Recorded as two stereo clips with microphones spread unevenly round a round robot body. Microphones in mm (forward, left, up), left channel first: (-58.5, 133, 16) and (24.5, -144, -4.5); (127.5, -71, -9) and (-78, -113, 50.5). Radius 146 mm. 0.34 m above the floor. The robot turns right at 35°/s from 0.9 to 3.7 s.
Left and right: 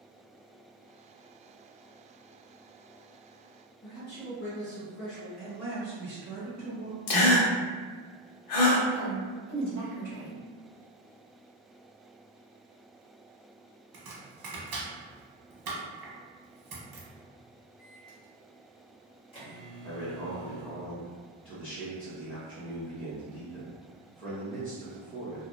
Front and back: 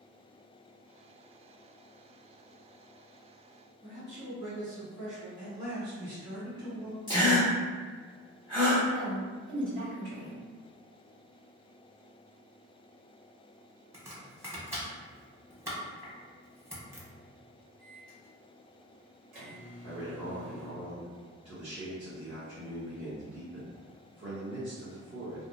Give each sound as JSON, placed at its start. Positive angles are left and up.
{"t": 3.8, "sound": "a man speaking", "azimuth_deg": 115, "distance_m": 1.7}
{"t": 5.4, "sound": "a man speaking", "azimuth_deg": -85, "distance_m": 1.3}
{"t": 7.1, "sound": "a gasp", "azimuth_deg": 110, "distance_m": 0.6}
{"t": 8.9, "sound": "a woman speaking", "azimuth_deg": -135, "distance_m": 1.9}
{"t": 13.9, "sound": "chopping", "azimuth_deg": -90, "distance_m": 1.0}
{"t": 17.8, "sound": "a microwave", "azimuth_deg": 170, "distance_m": 1.2}
{"t": 19.8, "sound": "a man speaking", "azimuth_deg": -170, "distance_m": 1.7}